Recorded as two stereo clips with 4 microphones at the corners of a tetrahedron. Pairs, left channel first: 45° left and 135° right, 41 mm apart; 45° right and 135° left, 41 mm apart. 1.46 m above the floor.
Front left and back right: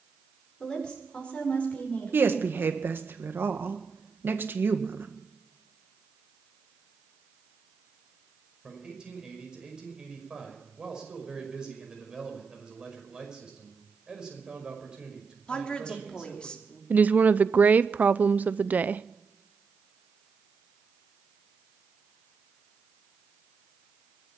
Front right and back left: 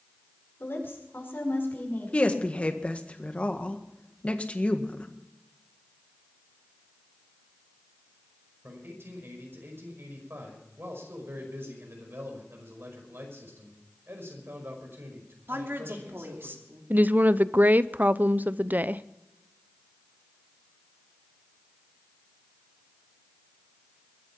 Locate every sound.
0.6 s a woman speaking: 25° right, 5 m; by 3.1 s 5° left, 7 m
2.1 s a woman speaking: 105° right, 1.6 m
8.6 s a man speaking: 155° left, 5.5 m
15.5 s a woman speaking: 110° left, 2.5 m
16.9 s a woman speaking: straight behind, 0.6 m